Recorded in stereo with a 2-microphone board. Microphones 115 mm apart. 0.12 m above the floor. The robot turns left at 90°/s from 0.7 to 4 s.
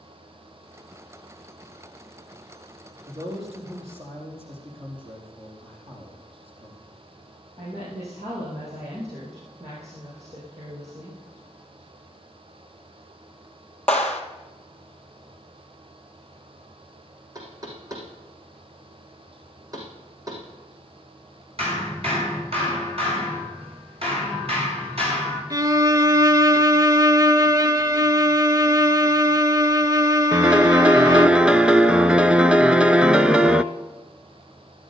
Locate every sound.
3.0 s a man speaking: 30° right, 4.5 m; by 6.8 s 115° right, 4.5 m
7.6 s a woman speaking: 75° right (ahead or behind), 6 m
13.9 s a clap: 10° left (ahead or behind), 2 m
17.4 s knocking: 30° right (ahead or behind), 4 m
21.6 s hammering: 60° right (ahead or behind), 7 m
25.5 s a violin: 30° right (ahead or behind), 0.6 m
30.3 s a piano: 10° right (ahead or behind), 0.5 m